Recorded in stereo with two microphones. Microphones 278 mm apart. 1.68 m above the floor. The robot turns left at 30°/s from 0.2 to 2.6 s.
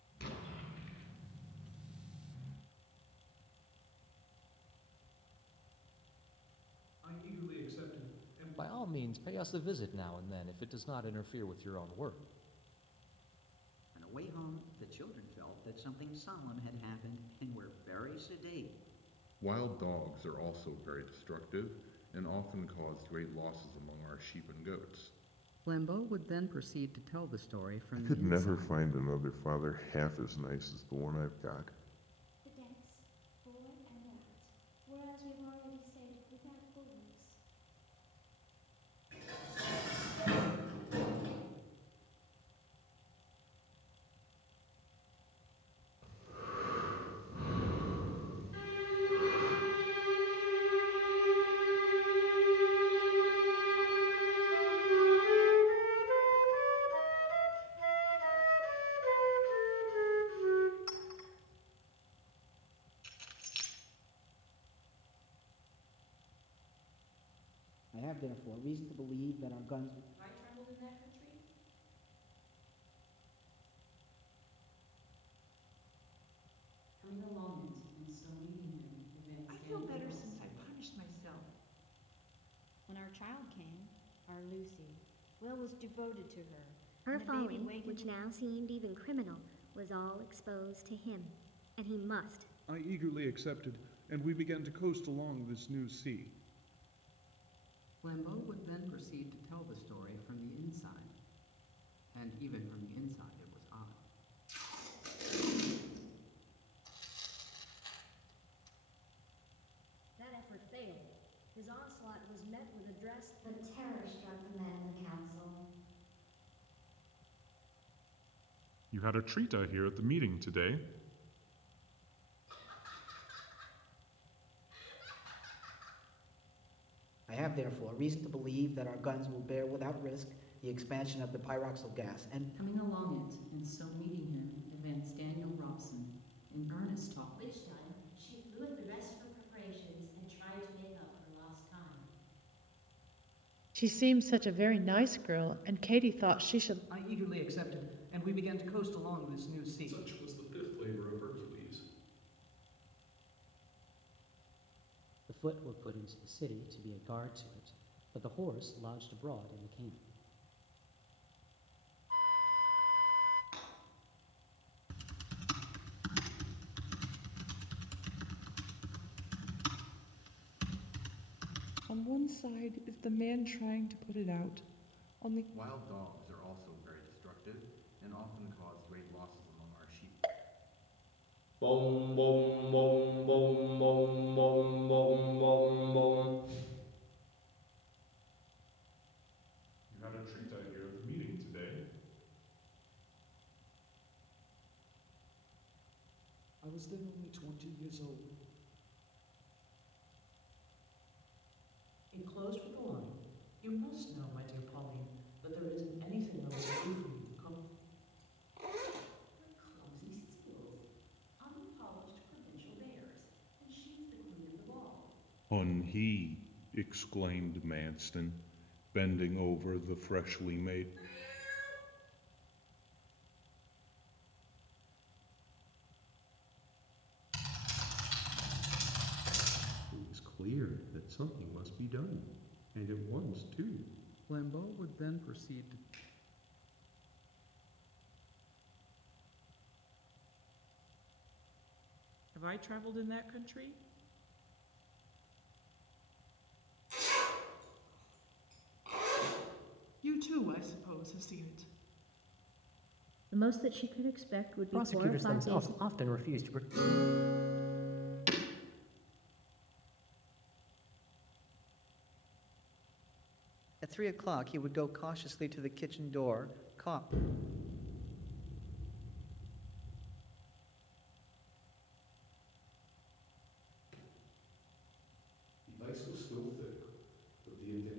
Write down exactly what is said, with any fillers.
By all means, pay us a visit now and then if it does not interfere with your own work. On the way home, the children felt that something solemn had happened and were very sedate. Wild dogs are also very destructive and often cause great losses among our sheep and goats. Flambeau would then proceed to tell the story from the inside. I could never find another father half as nice as the one I've got. The debts, void and that, were, as we've already said, without bullocks. I have, therefore, reason to believe that our guns... I trembled in that retreat? Coming along it, and so meeting him, advanced... I feel better since I punished myself. When our child came, our Lucy, Will was devoted to her. Her folly, which now seemed even criminal, was all exposed to him, and he must. I eagerly accepted, and we began to coast along this new sea. Flambeau would then proceed to tell the story from the inside. And even from the inside, it was odd. That effort failed. His onslaught was met with a dress... The terror struck the men in the council. You had a treat, I hear, at the meeting today. I have, therefore, reason to believe that our guns will bear without risk the expansion of the pyroxyle gas, and... Coming along it, and so meeting him, advanced Daniel Robson, in earnest talk. Which time, she flew at the restful preparations and tried to make up her lost time. She seemed such a very nice girl, and Katie thought she should... I eagerly accepted, and we began to coast along this new sea. Such was the fifth labor of Hercules. The foot were put into the city to be a guard to it, but the horse lodged abroad in the camp. On one side is the man trying to put it out. On the... Wild dogs are also very destructive and often cause great losses among our sheep. Boom, boom, boom, boom, boom, boom, boom, boom, boom. You had a treat, I hear, at the meeting today. I was then only twenty years old. Enclosed with the line, you must know, my dear Pauline, that there isn't anything I will do for you to come. What clumsy steals. Unpolished provincial bears, and she's the queen of the ball. Unhe, exclaimed Manston, bending over the freshly made... It was clear that something must be done, and at once, too. Flambeau would then proceed to... Have I traveled in that country? You too, I suppose, have seen it. The most that she could expect would be prosecutors themselves days. Often refuse to... At three o'clock, he would go cautiously to the kitchen door, cough. The ice was still thick, but the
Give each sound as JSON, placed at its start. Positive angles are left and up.
{"t": 0.2, "sound": "an explosion", "side_deg": 35, "distance_m": 4.0}
{"t": 7.0, "sound": "a man speaking", "side_deg": 65, "distance_m": 5.5}
{"t": 8.6, "sound": "a man speaking", "side_deg": 15, "distance_m": 0.7}
{"t": 13.9, "sound": "a man speaking", "side_deg": 60, "distance_m": 1.3}
{"t": 19.4, "sound": "a man speaking", "side_deg": 45, "distance_m": 0.9}
{"t": 25.7, "sound": "a man speaking", "side_deg": -55, "distance_m": 0.5}
{"t": 28.0, "sound": "a man speaking", "side_deg": 10, "distance_m": 0.7}
{"t": 32.5, "sound": "a woman speaking", "side_deg": 20, "distance_m": 4.0}
{"t": 39.1, "sound": "dishes clattering", "side_deg": -55, "distance_m": 7.5}
{"t": 46.0, "sound": "breathing", "side_deg": -35, "distance_m": 7.0}
{"t": 48.5, "sound": "a violin", "side_deg": 55, "distance_m": 5.5}
{"t": 54.5, "sound": "a flute", "side_deg": -50, "distance_m": 2.0}
{"t": 60.9, "sound": "a clink", "side_deg": -75, "distance_m": 3.0}
{"t": 63.0, "sound": "keys jangling", "side_deg": -65, "distance_m": 1.8}
{"t": 67.9, "sound": "a man speaking", "side_deg": 20, "distance_m": 0.8}
{"t": 70.1, "sound": "a woman speaking", "side_deg": -40, "distance_m": 6.0}
{"t": 77.0, "sound": "a woman speaking", "side_deg": 40, "distance_m": 5.0}
{"t": 79.5, "sound": "a woman speaking", "side_deg": -65, "distance_m": 2.5}
{"t": 82.9, "sound": "a woman speaking", "side_deg": 25, "distance_m": 1.2}
{"t": 87.1, "sound": "a woman speaking", "side_deg": -50, "distance_m": 0.7}
{"t": 92.7, "sound": "a man speaking", "side_deg": -40, "distance_m": 0.5}
{"t": 98.0, "sound": "a man speaking", "side_deg": 85, "distance_m": 1.6}
{"t": 104.5, "sound": "tape being pulled", "side_deg": 60, "distance_m": 3.5}
{"t": 106.8, "sound": "tearing paper", "side_deg": 15, "distance_m": 2.0}
{"t": 110.2, "sound": "a woman speaking", "side_deg": -45, "distance_m": 1.6}
{"t": 113.4, "sound": "a woman speaking", "side_deg": -10, "distance_m": 6.5}
{"t": 118.9, "sound": "a man speaking", "side_deg": -70, "distance_m": 0.5}
{"t": 122.5, "sound": "laughter", "side_deg": 60, "distance_m": 5.0}
{"t": 127.3, "sound": "a man speaking", "side_deg": -5, "distance_m": 1.7}
{"t": 132.5, "sound": "a woman speaking", "side_deg": 55, "distance_m": 3.0}
{"t": 137.3, "sound": "a woman speaking", "side_deg": -50, "distance_m": 8.5}
{"t": 143.8, "sound": "a woman speaking", "side_deg": -30, "distance_m": 0.5}
{"t": 146.9, "sound": "a man speaking", "side_deg": -70, "distance_m": 2.5}
{"t": 149.9, "sound": "a man speaking", "side_deg": 45, "distance_m": 5.0}
{"t": 155.3, "sound": "a man speaking", "side_deg": -15, "distance_m": 0.9}
{"t": 162.1, "sound": "a flute", "side_deg": 45, "distance_m": 1.0}
{"t": 163.5, "sound": "breaking glass", "side_deg": 30, "distance_m": 6.0}
{"t": 164.9, "sound": "typing on a keyboard", "side_deg": -55, "distance_m": 1.2}
{"t": 171.9, "sound": "a woman speaking", "side_deg": 30, "distance_m": 0.7}
{"t": 175.5, "sound": "a man speaking", "side_deg": -75, "distance_m": 2.0}
{"t": 180.2, "sound": "a pop", "side_deg": -20, "distance_m": 0.7}
{"t": 181.6, "sound": "singing", "side_deg": 45, "distance_m": 2.0}
{"t": 186.4, "sound": "a whoosh", "side_deg": 65, "distance_m": 7.0}
{"t": 189.9, "sound": "a man speaking", "side_deg": 10, "distance_m": 6.5}
{"t": 196.6, "sound": "a man speaking", "side_deg": -20, "distance_m": 2.5}
{"t": 202.1, "sound": "a woman speaking", "side_deg": -65, "distance_m": 4.5}
{"t": 206.5, "sound": "a zipper", "side_deg": -35, "distance_m": 2.5}
{"t": 209.4, "sound": "a woman speaking", "side_deg": -45, "distance_m": 7.0}
{"t": 215.5, "sound": "a man speaking", "side_deg": 35, "distance_m": 0.7}
{"t": 221.0, "sound": "a cat meowing", "side_deg": 45, "distance_m": 6.5}
{"t": 227.3, "sound": "typing on a keyboard", "side_deg": -45, "distance_m": 4.5}
{"t": 229.9, "sound": "a man speaking", "side_deg": -65, "distance_m": 1.1}
{"t": 234.3, "sound": "a man speaking", "side_deg": 50, "distance_m": 0.8}
{"t": 235.9, "sound": "a finger snap", "side_deg": 35, "distance_m": 7.0}
{"t": 242.3, "sound": "a woman speaking", "side_deg": -50, "distance_m": 0.9}
{"t": 246.9, "sound": "a zipper", "side_deg": -25, "distance_m": 6.5}
{"t": 250.0, "sound": "a woman speaking", "side_deg": 85, "distance_m": 1.4}
{"t": 253.3, "sound": "a woman speaking", "side_deg": -50, "distance_m": 0.6}
{"t": 254.7, "sound": "a man speaking", "side_deg": -10, "distance_m": 1.1}
{"t": 256.7, "sound": "a guitar", "side_deg": -40, "distance_m": 7.0}
{"t": 258.3, "sound": "breaking glass", "side_deg": -25, "distance_m": 2.5}
{"t": 263.8, "sound": "a man speaking", "side_deg": 0, "distance_m": 0.7}
{"t": 267.1, "sound": "an explosion", "side_deg": 50, "distance_m": 1.5}
{"t": 273.9, "sound": "a drawer", "side_deg": 40, "distance_m": 4.0}
{"t": 275.7, "sound": "a man speaking", "side_deg": 25, "distance_m": 5.5}